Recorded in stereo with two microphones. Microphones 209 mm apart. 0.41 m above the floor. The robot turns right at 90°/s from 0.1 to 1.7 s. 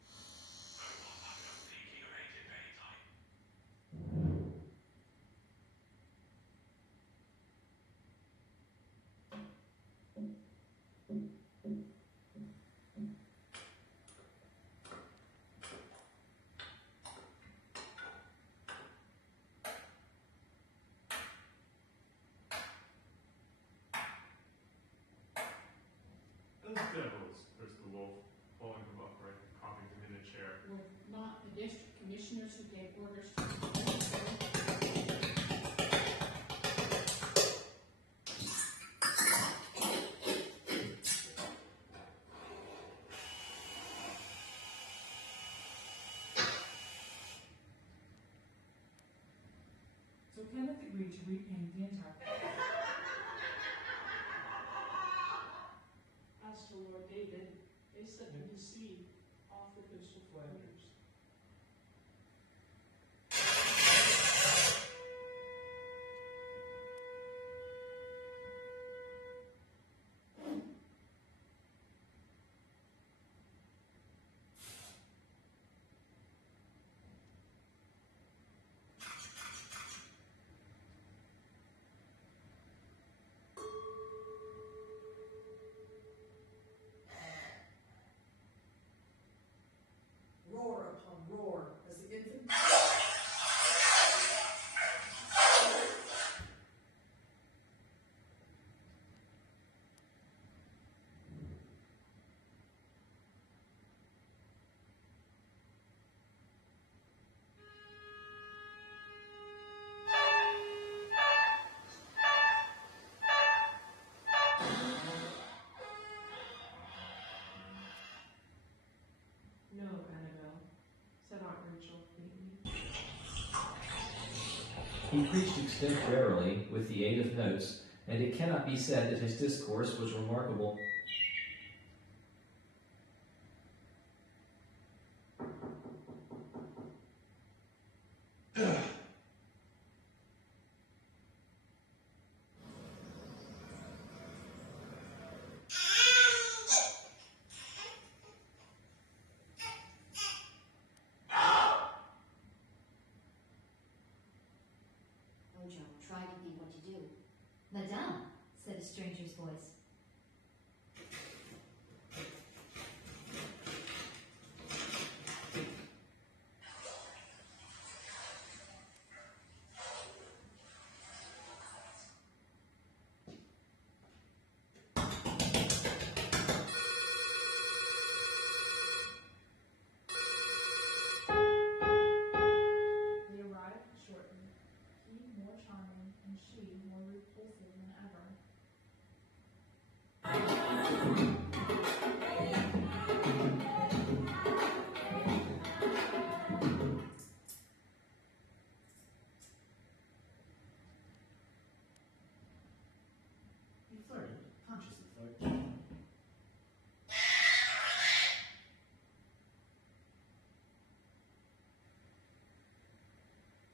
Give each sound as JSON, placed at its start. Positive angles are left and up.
{"t": 0.8, "sound": "whispering", "azimuth_deg": 70, "distance_m": 1.4}
{"t": 3.9, "sound": "a whoosh", "side_deg": 40, "distance_m": 0.7}
{"t": 9.3, "sound": "tapping", "side_deg": -15, "distance_m": 1.7}
{"t": 13.5, "sound": "chopping", "side_deg": 65, "distance_m": 0.7}
{"t": 19.6, "sound": "a clap", "side_deg": -25, "distance_m": 1.3}
{"t": 26.6, "sound": "a man speaking", "side_deg": 0, "distance_m": 1.2}
{"t": 30.6, "sound": "a woman speaking", "side_deg": 25, "distance_m": 0.8}
{"t": 33.4, "sound": "a clap", "side_deg": 5, "distance_m": 0.7}
{"t": 38.3, "sound": "chewing", "side_deg": 30, "distance_m": 1.6}
{"t": 41.2, "sound": "keys jangling", "side_deg": 45, "distance_m": 1.5}
{"t": 43.1, "sound": "a hair dryer", "side_deg": 5, "distance_m": 0.7}
{"t": 46.4, "sound": "a door slam", "side_deg": -30, "distance_m": 0.6}
{"t": 50.3, "sound": "a woman speaking", "side_deg": -10, "distance_m": 1.7}
{"t": 52.2, "sound": "laughter", "side_deg": -40, "distance_m": 1.2}
{"t": 56.4, "sound": "a woman speaking", "side_deg": -30, "distance_m": 1.5}
{"t": 63.3, "sound": "tearing paper", "side_deg": 40, "distance_m": 0.7}
{"t": 64.8, "sound": "a flute", "side_deg": 40, "distance_m": 0.6}
{"t": 70.3, "sound": "a whoosh", "side_deg": 0, "distance_m": 1.7}
{"t": 74.5, "sound": "tearing paper", "side_deg": -10, "distance_m": 1.6}
{"t": 79.0, "sound": "a camera shutter", "side_deg": 0, "distance_m": 1.6}
{"t": 83.6, "sound": "a clink", "side_deg": -20, "distance_m": 0.9}
{"t": 87.1, "sound": "a squeak", "side_deg": 25, "distance_m": 0.8}
{"t": 90.4, "sound": "a woman speaking", "side_deg": -20, "distance_m": 1.4}
{"t": 92.5, "sound": "a splash", "side_deg": -15, "distance_m": 1.2}
{"t": 96.4, "sound": "a thud", "side_deg": -15, "distance_m": 1.3}
{"t": 101.1, "sound": "a whoosh", "side_deg": -10, "distance_m": 0.7}
{"t": 107.6, "sound": "a violin", "side_deg": 50, "distance_m": 1.1}
{"t": 110.1, "sound": "an alarm", "side_deg": 35, "distance_m": 1.1}
{"t": 114.6, "sound": "a cupboard door", "side_deg": 15, "distance_m": 1.0}
{"t": 119.7, "sound": "a woman speaking", "side_deg": -20, "distance_m": 0.8}
{"t": 122.7, "sound": "chewing", "side_deg": -40, "distance_m": 0.8}
{"t": 125.1, "sound": "a man speaking", "side_deg": 5, "distance_m": 1.0}
{"t": 130.8, "sound": "a bird", "side_deg": 50, "distance_m": 0.7}
{"t": 135.4, "sound": "knocking", "side_deg": -5, "distance_m": 1.3}
{"t": 138.6, "sound": "a gasp", "side_deg": 55, "distance_m": 0.5}
{"t": 142.6, "sound": "a bird", "side_deg": 20, "distance_m": 1.0}
{"t": 145.7, "sound": "a baby crying", "side_deg": 45, "distance_m": 1.4}
{"t": 151.3, "sound": "a scream", "side_deg": 30, "distance_m": 1.0}
{"t": 155.5, "sound": "a woman speaking", "side_deg": -30, "distance_m": 1.0}
{"t": 157.7, "sound": "a woman speaking", "side_deg": 10, "distance_m": 0.9}
{"t": 161.0, "sound": "scissors", "side_deg": -60, "distance_m": 0.7}
{"t": 166.6, "sound": "a splash", "side_deg": 40, "distance_m": 1.0}
{"t": 173.3, "sound": "footsteps", "side_deg": 30, "distance_m": 0.9}
{"t": 175.0, "sound": "a clap", "side_deg": -40, "distance_m": 0.7}
{"t": 176.7, "sound": "a ringtone", "side_deg": -20, "distance_m": 0.5}
{"t": 181.3, "sound": "a piano", "side_deg": 35, "distance_m": 0.5}
{"t": 183.3, "sound": "a woman speaking", "side_deg": 15, "distance_m": 1.1}
{"t": 190.2, "sound": "singing", "side_deg": 0, "distance_m": 0.9}
{"t": 197.1, "sound": "a crack", "side_deg": 10, "distance_m": 1.5}
{"t": 203.9, "sound": "a man speaking", "side_deg": -35, "distance_m": 1.1}
{"t": 205.4, "sound": "a thud", "side_deg": 70, "distance_m": 0.9}
{"t": 207.1, "sound": "a shout", "side_deg": -50, "distance_m": 1.2}